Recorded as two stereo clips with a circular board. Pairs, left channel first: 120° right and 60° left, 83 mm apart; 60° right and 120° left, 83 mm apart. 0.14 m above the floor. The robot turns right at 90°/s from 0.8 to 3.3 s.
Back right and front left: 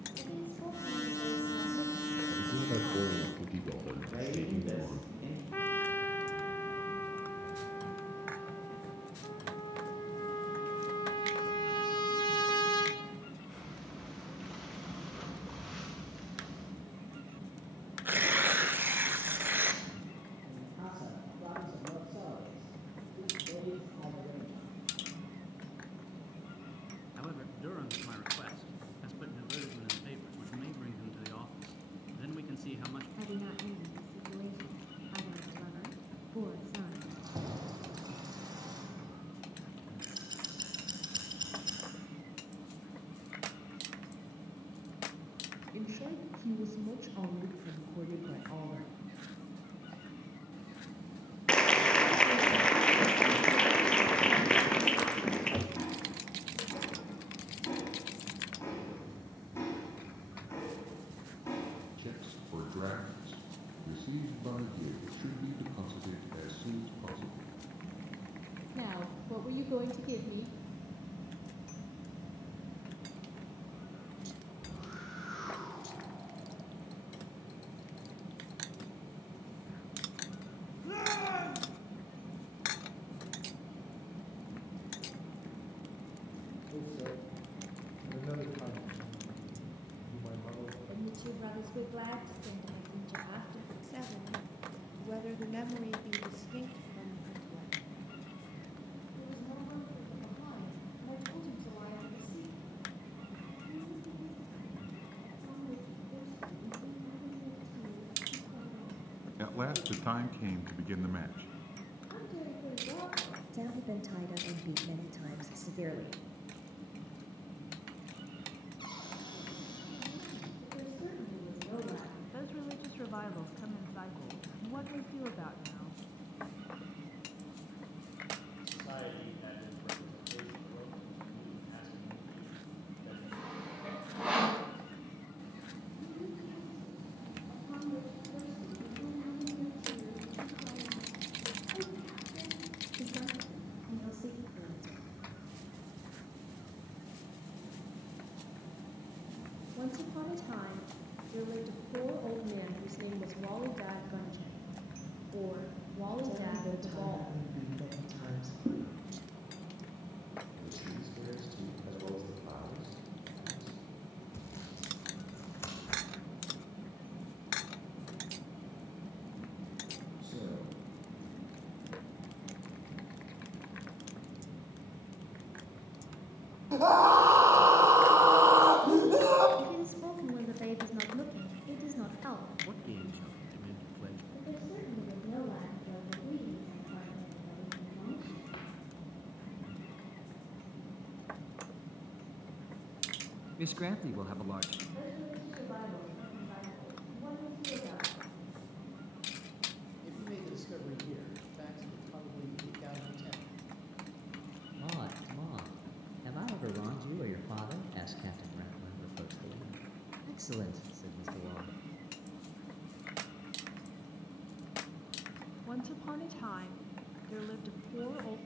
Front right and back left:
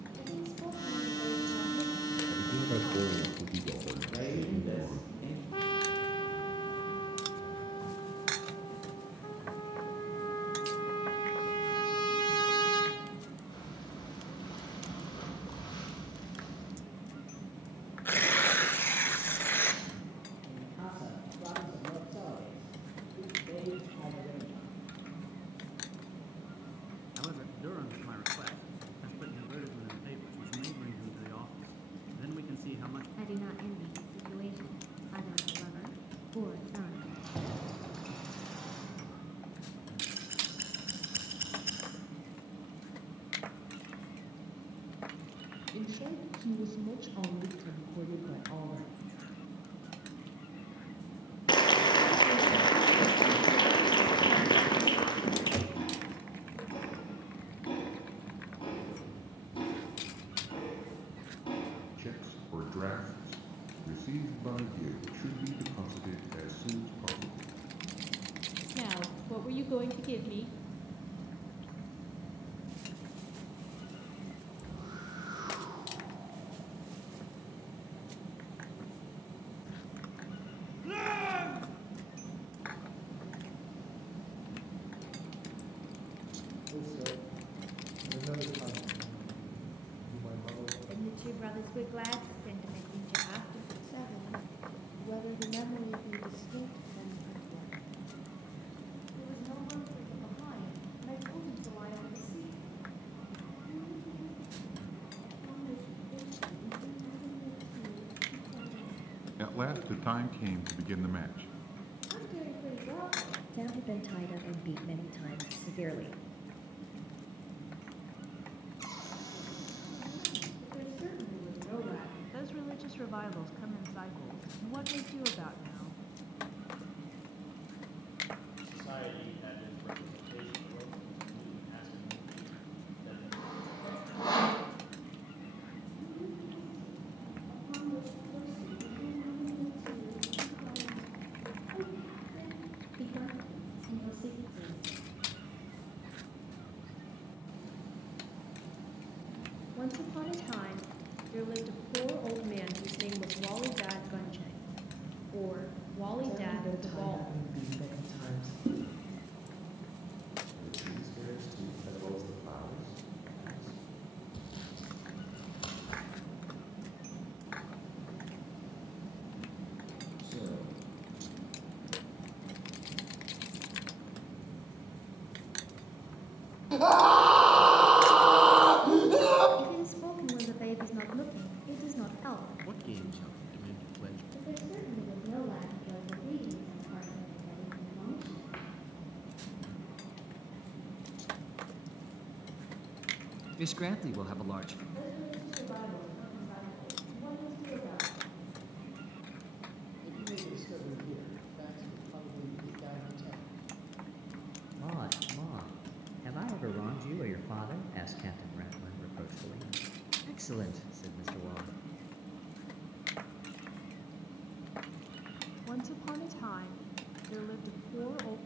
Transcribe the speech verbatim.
Fai poi un poquito con However, Durham, at my request, has put an advertisement in the paper which may bring him to the office. Then we can see how much... I do not envy this situation, either as a lover or a son. In short, he was much honored and courted by all. Checks or drafts received by you should be deposited as soon as possible. Now, what were you going to give me? We're glad to send a message after succession, whether the memory be distinct from the unpleasant. There was no one to leave behind, and I told him to lie on the seat. At last, the time came to begin the match. I'm doing pretty well. Sam had been tied up and beat many times severely. Those religious revivals come in cycles. What was you about now? Society had its representation heroic in this mood, asking me that the... Here is a passage upon which Percy, between agony of tears, he cried out, "Oh, Captain!" He started, and Elsie faced him. Once upon a time, there lived a poor old man whose name was Wally Bad Gunchain, or Wally Dad the Ball. Beat many times. Are the trees bears too, as well as the flowers? I asked. So, if it is spoken when the babe is not looking, it does not help. What games have demented pleasure? But there certainly was no lack of joyful greetings on the part of anybody who was on the ship. Miss Grantley will have a large... Those religious revivals come in cycles. What was you about now? If you made the discovery here, facts would probably leak out in the town. Maud, Maud, have I ever wronged you or your father? Asked Captain Rattler reproachfully. Excellent, said Mister Wally. Once upon a time, there lived a poor old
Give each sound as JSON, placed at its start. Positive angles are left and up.
{"t": 0.2, "sound": "a woman speaking", "azimuth_deg": 175, "distance_m": 6.5}
{"t": 2.3, "sound": "a man speaking", "azimuth_deg": 50, "distance_m": 2.5}
{"t": 4.0, "sound": "a man speaking", "azimuth_deg": 0, "distance_m": 6.0}
{"t": 5.5, "sound": "a trumpet", "azimuth_deg": -60, "distance_m": 1.0}
{"t": 9.2, "sound": "a trumpet", "azimuth_deg": -90, "distance_m": 3.0}
{"t": 13.5, "sound": "breathing", "azimuth_deg": -25, "distance_m": 9.0}
{"t": 18.1, "sound": "tearing paper", "azimuth_deg": 0, "distance_m": 1.7}
{"t": 20.5, "sound": "a man speaking", "azimuth_deg": 50, "distance_m": 3.5}
{"t": 27.2, "sound": "a man speaking", "azimuth_deg": 160, "distance_m": 1.9}
{"t": 33.2, "sound": "a woman speaking", "azimuth_deg": 55, "distance_m": 1.7}
{"t": 37.0, "sound": "keys jangling", "azimuth_deg": 25, "distance_m": 3.5}
{"t": 40.0, "sound": "scissors", "azimuth_deg": 60, "distance_m": 3.0}
{"t": 45.7, "sound": "a woman speaking", "azimuth_deg": 105, "distance_m": 3.0}
{"t": 51.5, "sound": "a clap", "azimuth_deg": -40, "distance_m": 2.0}
{"t": 55.8, "sound": "ticking", "azimuth_deg": -65, "distance_m": 7.5}
{"t": 62.0, "sound": "a man speaking", "azimuth_deg": 65, "distance_m": 4.5}
{"t": 68.8, "sound": "a woman speaking", "azimuth_deg": 10, "distance_m": 3.0}
{"t": 74.6, "sound": "a whoosh", "azimuth_deg": 155, "distance_m": 5.5}
{"t": 80.8, "sound": "a shout", "azimuth_deg": -160, "distance_m": 3.5}
{"t": 86.7, "sound": "a man speaking", "azimuth_deg": 175, "distance_m": 6.5}
{"t": 90.9, "sound": "a woman speaking", "azimuth_deg": 50, "distance_m": 3.5}
{"t": 93.8, "sound": "a woman speaking", "azimuth_deg": -30, "distance_m": 2.5}
{"t": 99.2, "sound": "a woman speaking", "azimuth_deg": -125, "distance_m": 7.0}
{"t": 103.7, "sound": "a woman speaking", "azimuth_deg": 15, "distance_m": 4.0}
{"t": 109.4, "sound": "a man speaking", "azimuth_deg": 80, "distance_m": 1.3}
{"t": 112.1, "sound": "a woman speaking", "azimuth_deg": -140, "distance_m": 3.5}
{"t": 113.5, "sound": "a woman speaking", "azimuth_deg": 15, "distance_m": 3.0}
{"t": 118.8, "sound": "a cupboard door", "azimuth_deg": -105, "distance_m": 3.5}
{"t": 120.6, "sound": "a woman speaking", "azimuth_deg": -125, "distance_m": 9.5}
{"t": 122.3, "sound": "a woman speaking", "azimuth_deg": -135, "distance_m": 1.1}
{"t": 128.6, "sound": "a man speaking", "azimuth_deg": -95, "distance_m": 7.0}
{"t": 133.3, "sound": "sawing", "azimuth_deg": -20, "distance_m": 7.5}
{"t": 136.0, "sound": "a woman speaking", "azimuth_deg": 165, "distance_m": 8.5}
{"t": 143.0, "sound": "a woman speaking", "azimuth_deg": 120, "distance_m": 7.0}
{"t": 149.8, "sound": "a woman speaking", "azimuth_deg": 30, "distance_m": 3.5}
{"t": 156.2, "sound": "a woman speaking", "azimuth_deg": 15, "distance_m": 8.0}
{"t": 158.7, "sound": "a thud", "azimuth_deg": 105, "distance_m": 6.5}
{"t": 160.6, "sound": "a man speaking", "azimuth_deg": 70, "distance_m": 5.5}
{"t": 164.3, "sound": "sawing", "azimuth_deg": -60, "distance_m": 4.5}
{"t": 170.2, "sound": "a man speaking", "azimuth_deg": 80, "distance_m": 5.0}
{"t": 176.7, "sound": "a scream", "azimuth_deg": 45, "distance_m": 2.0}
{"t": 179.6, "sound": "a woman speaking", "azimuth_deg": 0, "distance_m": 2.5}
{"t": 182.7, "sound": "a man speaking", "azimuth_deg": 10, "distance_m": 1.7}
{"t": 184.3, "sound": "a woman speaking", "azimuth_deg": -150, "distance_m": 5.5}
{"t": 188.5, "sound": "a cupboard door", "azimuth_deg": -130, "distance_m": 4.5}
{"t": 193.6, "sound": "a man speaking", "azimuth_deg": 50, "distance_m": 1.3}
{"t": 194.9, "sound": "a woman speaking", "azimuth_deg": -10, "distance_m": 8.0}
{"t": 200.0, "sound": "a man speaking", "azimuth_deg": 145, "distance_m": 6.0}
{"t": 204.8, "sound": "a man speaking", "azimuth_deg": 70, "distance_m": 2.0}
{"t": 210.3, "sound": "a man speaking", "azimuth_deg": 30, "distance_m": 2.0}
{"t": 215.7, "sound": "a woman speaking", "azimuth_deg": -55, "distance_m": 1.3}